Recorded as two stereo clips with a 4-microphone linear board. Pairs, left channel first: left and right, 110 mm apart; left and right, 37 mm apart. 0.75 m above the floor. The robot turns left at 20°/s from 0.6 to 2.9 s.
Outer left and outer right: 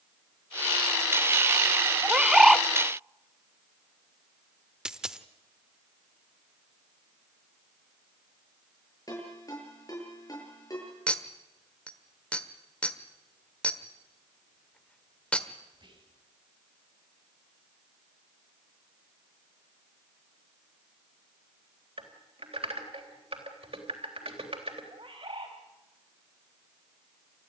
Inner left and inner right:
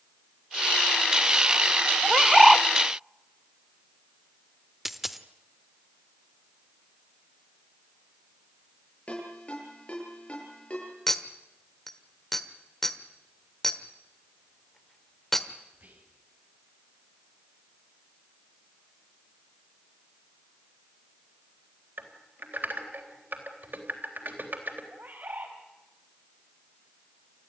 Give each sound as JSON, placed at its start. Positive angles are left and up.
{"t": 2.0, "sound": "a bird", "side_deg": -15, "distance_m": 0.6}
{"t": 4.8, "sound": "a dropped coin", "side_deg": -5, "distance_m": 0.9}
{"t": 9.1, "sound": "a ringtone", "side_deg": 35, "distance_m": 8.0}
{"t": 11.1, "sound": "a clink", "side_deg": 10, "distance_m": 1.2}
{"t": 15.7, "sound": "whispering", "side_deg": -50, "distance_m": 4.0}
{"t": 22.0, "sound": "typing on a keyboard", "side_deg": -65, "distance_m": 3.5}
{"t": 24.9, "sound": "a bird", "side_deg": -55, "distance_m": 3.5}